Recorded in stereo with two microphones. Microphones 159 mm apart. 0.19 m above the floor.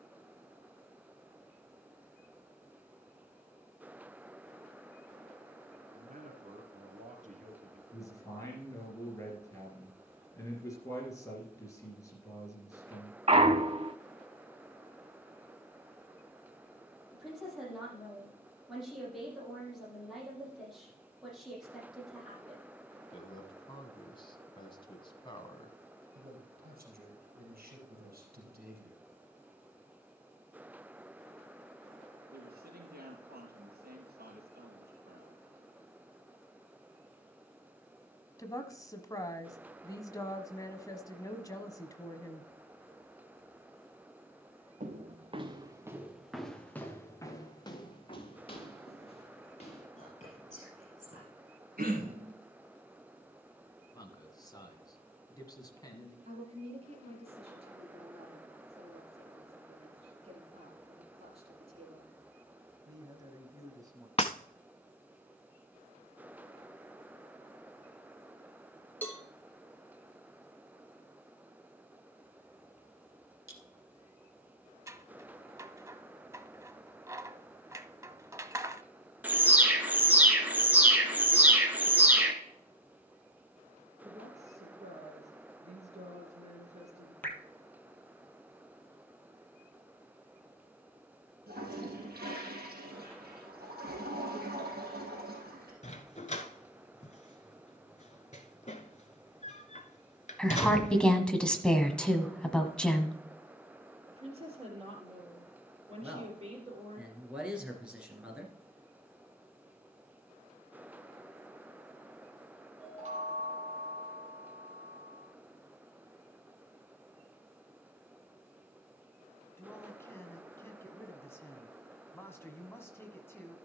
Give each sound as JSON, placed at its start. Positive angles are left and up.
{"t": 5.9, "sound": "a man speaking", "side_deg": -55, "distance_m": 3.5}
{"t": 7.9, "sound": "a man speaking", "side_deg": 20, "distance_m": 3.5}
{"t": 13.3, "sound": "a clunk", "side_deg": -40, "distance_m": 0.5}
{"t": 17.1, "sound": "a woman speaking", "side_deg": 0, "distance_m": 6.5}
{"t": 23.1, "sound": "a man speaking", "side_deg": 30, "distance_m": 1.1}
{"t": 26.1, "sound": "a man speaking", "side_deg": -70, "distance_m": 4.5}
{"t": 32.3, "sound": "a woman speaking", "side_deg": -75, "distance_m": 4.0}
{"t": 38.4, "sound": "a woman speaking", "side_deg": 20, "distance_m": 1.0}
{"t": 44.8, "sound": "footsteps", "side_deg": -50, "distance_m": 1.3}
{"t": 50.0, "sound": "whispering", "side_deg": 40, "distance_m": 5.5}
{"t": 51.8, "sound": "throat clearing", "side_deg": -65, "distance_m": 3.0}
{"t": 53.9, "sound": "a man speaking", "side_deg": 25, "distance_m": 1.7}
{"t": 56.2, "sound": "a woman speaking", "side_deg": -40, "distance_m": 4.0}
{"t": 62.9, "sound": "a man speaking", "side_deg": -25, "distance_m": 1.5}
{"t": 64.2, "sound": "breaking glass", "side_deg": 35, "distance_m": 1.1}
{"t": 69.0, "sound": "a cowbell", "side_deg": 10, "distance_m": 1.4}
{"t": 73.5, "sound": "a clink", "side_deg": 20, "distance_m": 1.9}
{"t": 74.9, "sound": "scissors", "side_deg": -20, "distance_m": 0.5}
{"t": 79.2, "sound": "an alarm", "side_deg": -10, "distance_m": 1.5}
{"t": 84.0, "sound": "a woman speaking", "side_deg": -45, "distance_m": 3.5}
{"t": 87.2, "sound": "dripping", "side_deg": 10, "distance_m": 1.0}
{"t": 91.5, "sound": "a toilet flushing", "side_deg": -75, "distance_m": 3.5}
{"t": 95.8, "sound": "a dog barking", "side_deg": 45, "distance_m": 0.9}
{"t": 100.4, "sound": "a woman speaking", "side_deg": 5, "distance_m": 1.3}
{"t": 104.1, "sound": "a woman speaking", "side_deg": -40, "distance_m": 3.0}
{"t": 106.0, "sound": "a man speaking", "side_deg": -5, "distance_m": 2.5}
{"t": 112.8, "sound": "a chime", "side_deg": -50, "distance_m": 1.5}
{"t": 119.6, "sound": "a man speaking", "side_deg": 15, "distance_m": 1.2}